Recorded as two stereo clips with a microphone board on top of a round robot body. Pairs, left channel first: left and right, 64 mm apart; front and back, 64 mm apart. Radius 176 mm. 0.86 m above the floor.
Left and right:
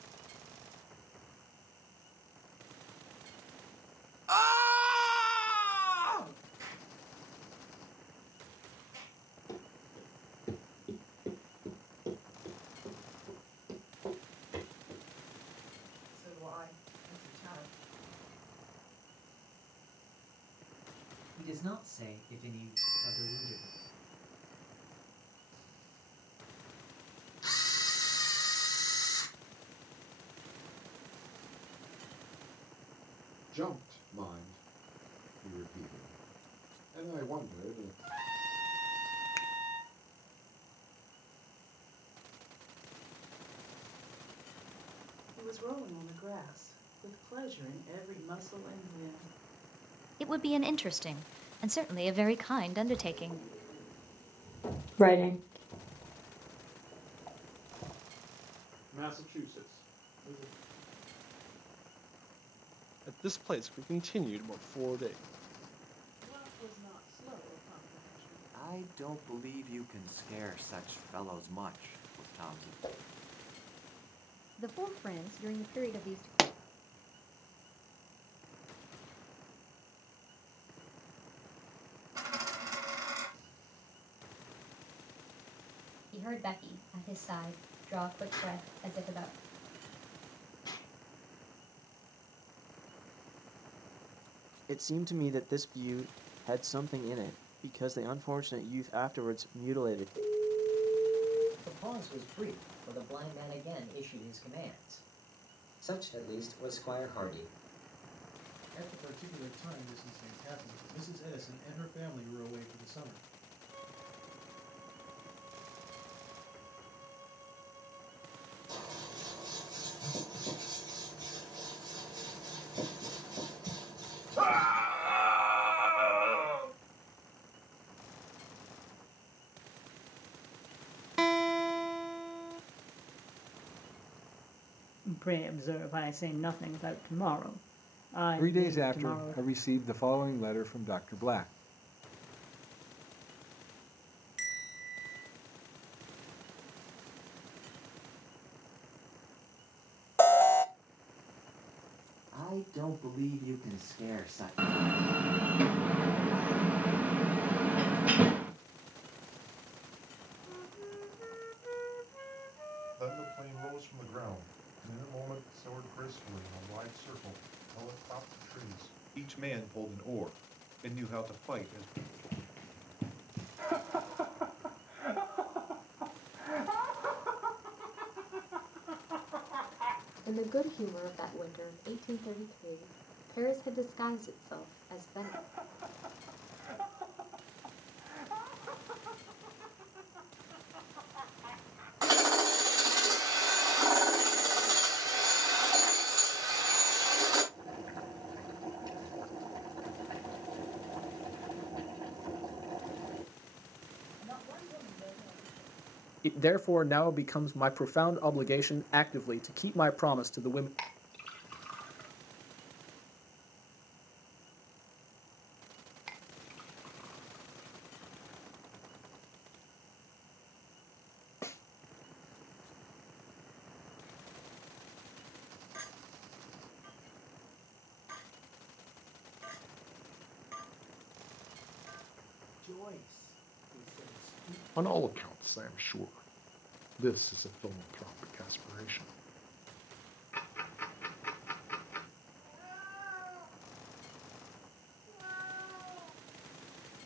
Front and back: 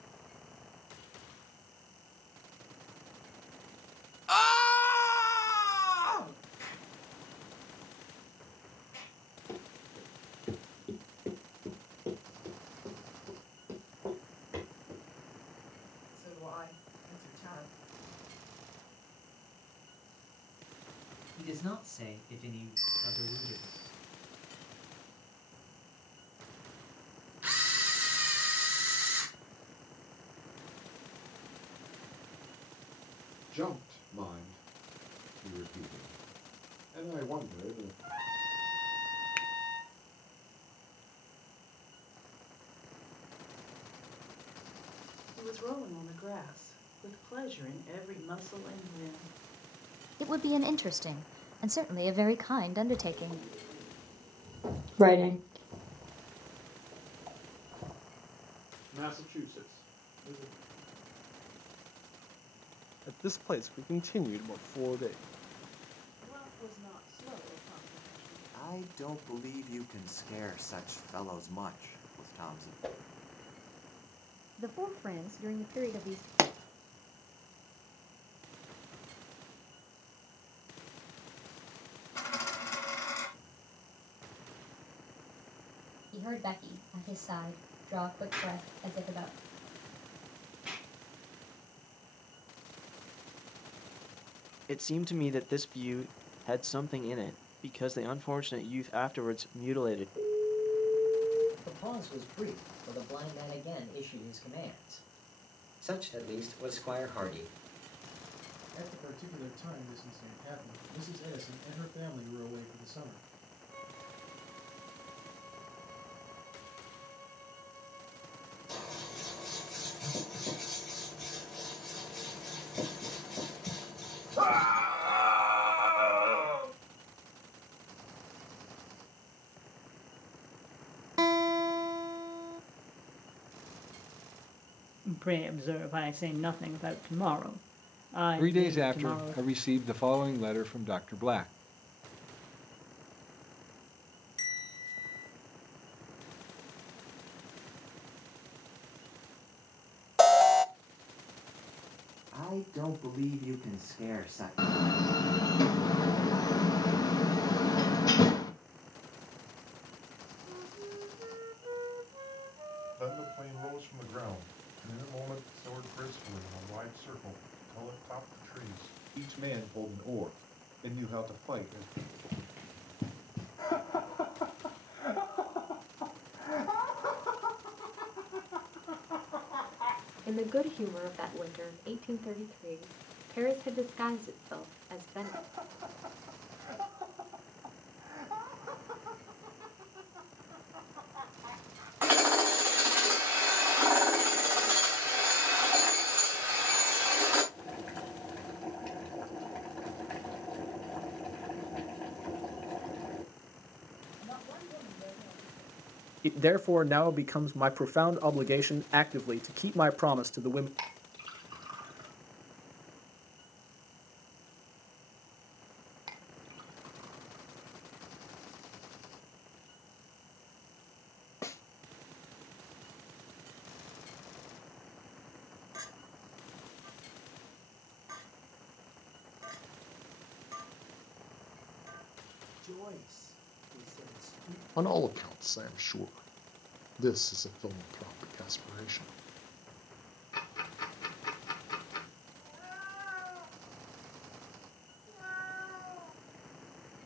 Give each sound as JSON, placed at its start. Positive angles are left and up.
{"t": 4.3, "sound": "a scream", "azimuth_deg": -90, "distance_m": 1.0}
{"t": 6.6, "sound": "an explosion", "azimuth_deg": -55, "distance_m": 3.5}
{"t": 9.5, "sound": "running footsteps", "azimuth_deg": 55, "distance_m": 1.7}
{"t": 16.1, "sound": "a woman speaking", "azimuth_deg": -50, "distance_m": 5.5}
{"t": 21.4, "sound": "a man speaking", "azimuth_deg": -80, "distance_m": 7.5}
{"t": 22.8, "sound": "a bell", "azimuth_deg": 175, "distance_m": 0.8}
{"t": 27.4, "sound": "a camera shutter", "azimuth_deg": 115, "distance_m": 0.8}
{"t": 33.5, "sound": "a man speaking", "azimuth_deg": -90, "distance_m": 4.5}
{"t": 38.0, "sound": "a trumpet", "azimuth_deg": -145, "distance_m": 5.5}
{"t": 39.4, "sound": "a finger snap", "azimuth_deg": 65, "distance_m": 0.7}
{"t": 45.4, "sound": "a woman speaking", "azimuth_deg": -70, "distance_m": 3.5}
{"t": 50.2, "sound": "a woman speaking", "azimuth_deg": -175, "distance_m": 1.0}
{"t": 52.9, "sound": "writing", "azimuth_deg": 150, "distance_m": 2.0}
{"t": 58.9, "sound": "a woman speaking", "azimuth_deg": -135, "distance_m": 2.5}
{"t": 63.1, "sound": "a man speaking", "azimuth_deg": -10, "distance_m": 0.6}
{"t": 66.2, "sound": "a woman speaking", "azimuth_deg": -85, "distance_m": 7.0}
{"t": 68.5, "sound": "a man speaking", "azimuth_deg": -35, "distance_m": 1.3}
{"t": 72.8, "sound": "a whoosh", "azimuth_deg": 85, "distance_m": 1.6}
{"t": 74.6, "sound": "a woman speaking", "azimuth_deg": 150, "distance_m": 1.0}
{"t": 76.4, "sound": "a pop", "azimuth_deg": 180, "distance_m": 1.1}
{"t": 82.2, "sound": "a dropped coin", "azimuth_deg": -50, "distance_m": 2.0}
{"t": 86.1, "sound": "a woman speaking", "azimuth_deg": -160, "distance_m": 5.0}
{"t": 88.3, "sound": "an explosion", "azimuth_deg": 105, "distance_m": 2.0}
{"t": 94.7, "sound": "a man speaking", "azimuth_deg": -80, "distance_m": 0.6}
{"t": 100.2, "sound": "an alarm", "azimuth_deg": -90, "distance_m": 6.5}
{"t": 101.6, "sound": "a man speaking", "azimuth_deg": -45, "distance_m": 5.0}
{"t": 105.8, "sound": "a man speaking", "azimuth_deg": 105, "distance_m": 3.0}
{"t": 108.8, "sound": "a man speaking", "azimuth_deg": -145, "distance_m": 4.5}
{"t": 113.7, "sound": "a violin", "azimuth_deg": -140, "distance_m": 5.0}
{"t": 118.7, "sound": "scissors", "azimuth_deg": -85, "distance_m": 7.5}
{"t": 124.4, "sound": "a scream", "azimuth_deg": -155, "distance_m": 5.5}
{"t": 131.2, "sound": "a guitar", "azimuth_deg": -175, "distance_m": 0.5}
{"t": 135.1, "sound": "a woman speaking", "azimuth_deg": 120, "distance_m": 1.1}
{"t": 138.4, "sound": "a man speaking", "azimuth_deg": 105, "distance_m": 0.9}
{"t": 144.4, "sound": "a bell", "azimuth_deg": -10, "distance_m": 3.5}
{"t": 150.2, "sound": "an alarm", "azimuth_deg": 100, "distance_m": 1.0}
{"t": 152.3, "sound": "a man speaking", "azimuth_deg": -120, "distance_m": 2.5}
{"t": 154.6, "sound": "a door slam", "azimuth_deg": -25, "distance_m": 1.2}
{"t": 160.4, "sound": "a flute", "azimuth_deg": 160, "distance_m": 0.6}
{"t": 163.0, "sound": "a man speaking", "azimuth_deg": -115, "distance_m": 6.0}
{"t": 169.2, "sound": "a man speaking", "azimuth_deg": -175, "distance_m": 1.9}
{"t": 172.0, "sound": "running footsteps", "azimuth_deg": 145, "distance_m": 1.1}
{"t": 173.6, "sound": "laughter", "azimuth_deg": -25, "distance_m": 2.5}
{"t": 180.3, "sound": "a woman speaking", "azimuth_deg": 115, "distance_m": 2.0}
{"t": 185.2, "sound": "laughter", "azimuth_deg": -145, "distance_m": 2.5}
{"t": 192.0, "sound": "hammering", "azimuth_deg": -120, "distance_m": 5.0}
{"t": 197.5, "sound": "boiling", "azimuth_deg": -80, "distance_m": 6.5}
{"t": 204.2, "sound": "a woman speaking", "azimuth_deg": -35, "distance_m": 4.5}
{"t": 206.2, "sound": "a man speaking", "azimuth_deg": 130, "distance_m": 0.6}
{"t": 210.8, "sound": "a clink", "azimuth_deg": 165, "distance_m": 3.0}
{"t": 216.1, "sound": "a clink", "azimuth_deg": -175, "distance_m": 1.2}
{"t": 221.4, "sound": "a snare drum", "azimuth_deg": 45, "distance_m": 0.9}
{"t": 225.7, "sound": "a clink", "azimuth_deg": -145, "distance_m": 3.0}
{"t": 232.6, "sound": "a man speaking", "azimuth_deg": 160, "distance_m": 2.5}
{"t": 234.8, "sound": "a man speaking", "azimuth_deg": 25, "distance_m": 0.8}
{"t": 240.3, "sound": "ticking", "azimuth_deg": 30, "distance_m": 0.7}
{"t": 242.4, "sound": "a cat meowing", "azimuth_deg": -85, "distance_m": 6.5}